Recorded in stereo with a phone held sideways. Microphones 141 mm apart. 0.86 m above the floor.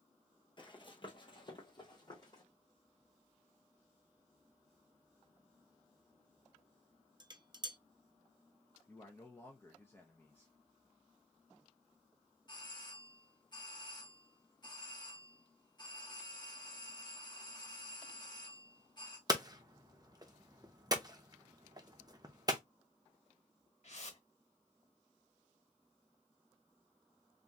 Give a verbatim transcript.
You are no longer his enemies.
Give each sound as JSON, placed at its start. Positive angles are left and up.
{"t": 0.6, "sound": "running footsteps", "side_deg": 35, "distance_m": 1.0}
{"t": 7.2, "sound": "dishes clattering", "side_deg": -30, "distance_m": 0.5}
{"t": 8.9, "sound": "a man speaking", "side_deg": 15, "distance_m": 0.8}
{"t": 12.5, "sound": "a doorbell", "side_deg": 30, "distance_m": 1.0}
{"t": 19.3, "sound": "hammering", "side_deg": -30, "distance_m": 0.7}
{"t": 23.8, "sound": "a whoosh", "side_deg": 55, "distance_m": 1.0}